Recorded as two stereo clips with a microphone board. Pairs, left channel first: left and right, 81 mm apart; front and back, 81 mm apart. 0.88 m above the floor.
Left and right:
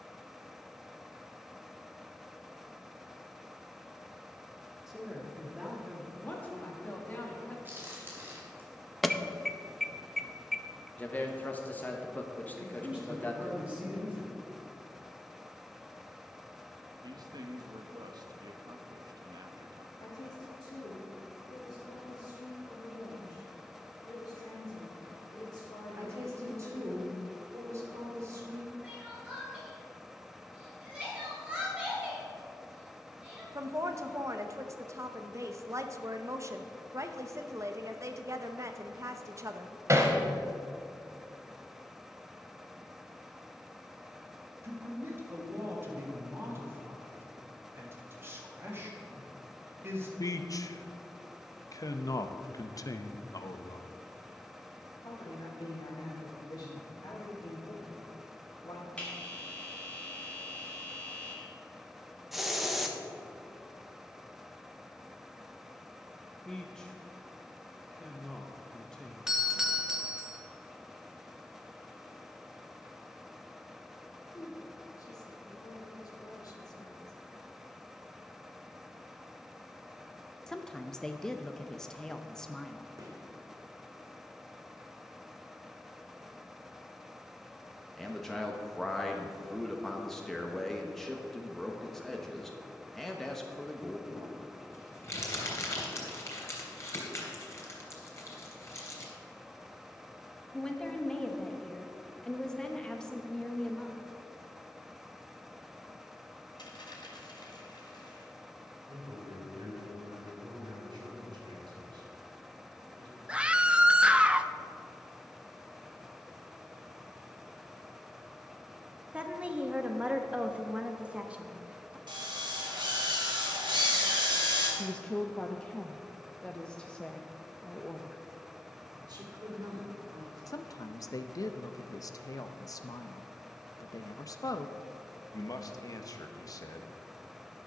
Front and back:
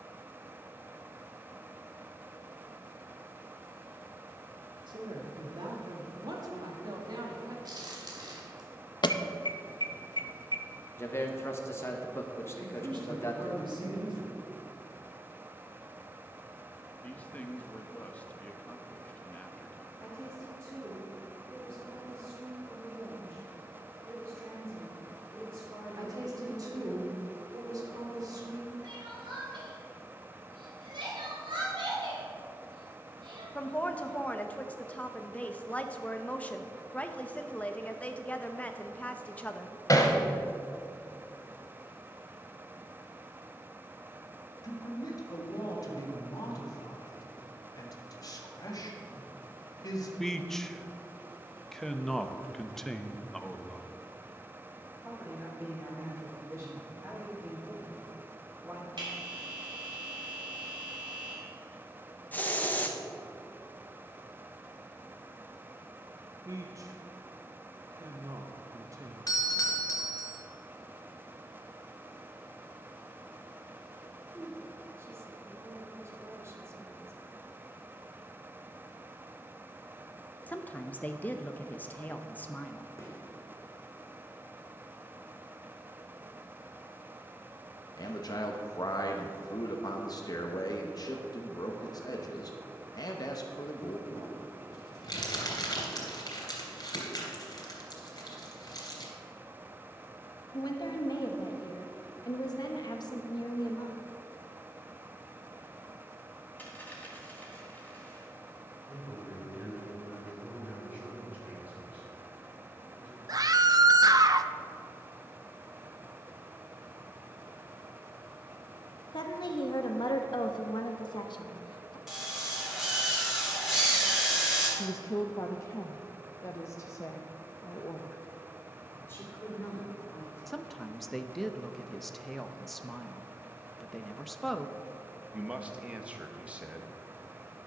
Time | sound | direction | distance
4.9 | a man speaking | 175° right | 1.7 m
6.2 | a woman speaking | 155° left | 2.0 m
7.7 | a crack | 150° right | 2 m
9.0 | an alarm | straight ahead | 0.6 m
11.0 | a man speaking | 35° left | 1.2 m
12.6 | a man speaking | 165° right | 3.5 m
17.0 | a man speaking | 70° right | 0.9 m
20.0 | a woman speaking | 120° left | 2.5 m
26.0 | a woman speaking | 140° right | 3 m
28.8 | crying | 165° right | 3.5 m
33.5 | a woman speaking | 65° right | 0.8 m
39.9 | hammering | 40° right | 1.4 m
44.6 | a man speaking | 35° right | 1.7 m
50.2 | a man speaking | 85° left | 0.7 m
55.0 | a man speaking | 125° left | 3 m
59.0 | a bell | 165° left | 3 m
62.3 | a hiss | 5° right | 1.0 m
66.5 | a man speaking | 170° left | 0.8 m
69.3 | a doorbell | 10° right | 1.2 m
74.3 | a woman speaking | 125° left | 1.4 m
80.5 | a woman speaking | 20° left | 0.5 m
83.0 | a gunshot | 55° right | 2.5 m
88.0 | a man speaking | 5° left | 0.9 m
94.1 | crumpling | 35° left | 3 m
100.5 | a woman speaking | 10° left | 1.1 m
106.6 | a dropped coin | 70° left | 2.5 m
108.9 | a man speaking | 110° right | 3 m
113.3 | a scream | 165° right | 0.6 m
119.1 | a woman speaking | 15° right | 0.9 m
122.1 | a drill | 95° right | 3 m
124.8 | a woman speaking | 20° left | 0.5 m
129.0 | a woman speaking | 60° right | 2.5 m
130.5 | a woman speaking | 90° left | 0.5 m
135.3 | a man speaking | 110° left | 0.9 m